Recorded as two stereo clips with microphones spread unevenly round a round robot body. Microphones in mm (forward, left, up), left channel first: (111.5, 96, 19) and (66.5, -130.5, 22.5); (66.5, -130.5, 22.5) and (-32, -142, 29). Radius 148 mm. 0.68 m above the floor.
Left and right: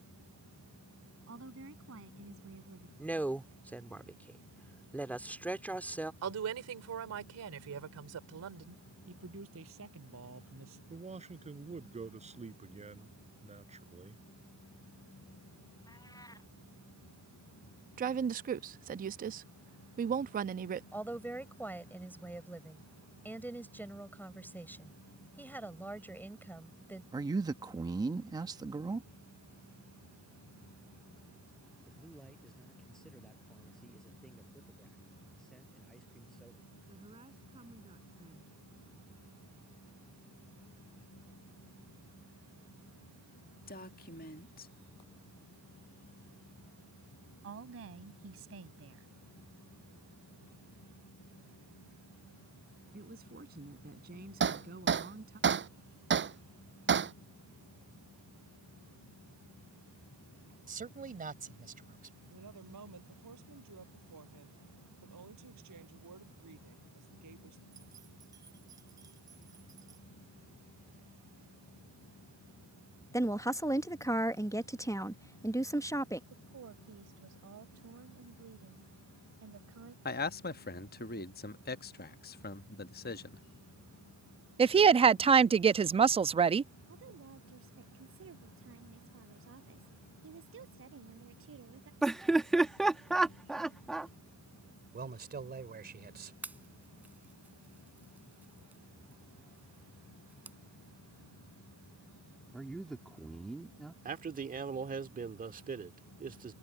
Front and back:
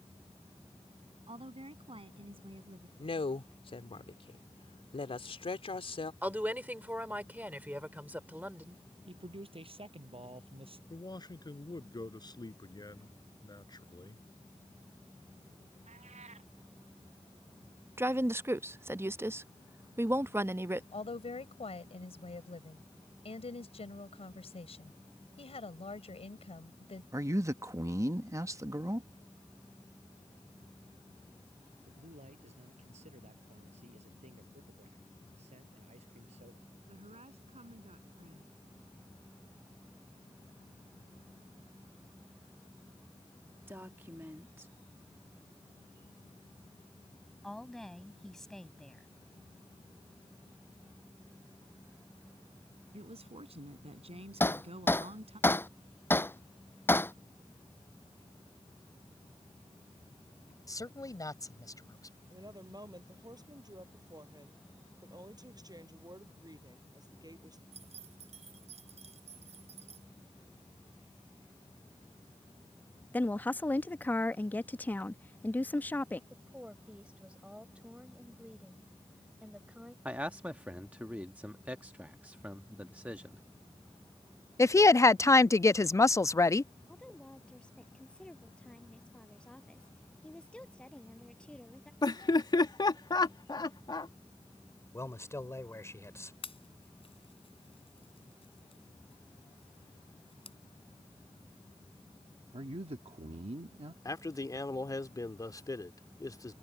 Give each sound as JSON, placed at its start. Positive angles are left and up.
{"t": 1.3, "sound": "a woman speaking", "azimuth_deg": -155}
{"t": 3.0, "sound": "a woman speaking", "azimuth_deg": -5}
{"t": 6.2, "sound": "a woman speaking", "azimuth_deg": -100}
{"t": 9.1, "sound": "a man speaking", "azimuth_deg": -150}
{"t": 10.9, "sound": "a man speaking", "azimuth_deg": -40}
{"t": 15.9, "sound": "a cat meowing", "azimuth_deg": 160}
{"t": 18.0, "sound": "a woman speaking", "azimuth_deg": -115}
{"t": 20.9, "sound": "a woman speaking", "azimuth_deg": -5}
{"t": 27.1, "sound": "a man speaking", "azimuth_deg": -160}
{"t": 31.9, "sound": "a man speaking", "azimuth_deg": 165}
{"t": 36.9, "sound": "a woman speaking", "azimuth_deg": -175}
{"t": 43.7, "sound": "a woman speaking", "azimuth_deg": 115}
{"t": 47.4, "sound": "a woman speaking", "azimuth_deg": -80}
{"t": 52.9, "sound": "a woman speaking", "azimuth_deg": -165}
{"t": 54.4, "sound": "hammering", "azimuth_deg": -60}
{"t": 60.7, "sound": "a man speaking", "azimuth_deg": -50}
{"t": 62.3, "sound": "a woman speaking", "azimuth_deg": -125}
{"t": 67.7, "sound": "keys jangling", "azimuth_deg": 180}
{"t": 73.1, "sound": "a woman speaking", "azimuth_deg": 30}
{"t": 76.3, "sound": "a woman speaking", "azimuth_deg": -95}
{"t": 80.0, "sound": "a man speaking", "azimuth_deg": 110}
{"t": 84.6, "sound": "a woman speaking", "azimuth_deg": -40}
{"t": 86.9, "sound": "a woman speaking", "azimuth_deg": -75}
{"t": 92.0, "sound": "laughter", "azimuth_deg": -10}
{"t": 94.9, "sound": "a man speaking", "azimuth_deg": -55}
{"t": 96.4, "sound": "a pop", "azimuth_deg": -20}
{"t": 102.5, "sound": "a man speaking", "azimuth_deg": 165}
{"t": 104.0, "sound": "a man speaking", "azimuth_deg": -45}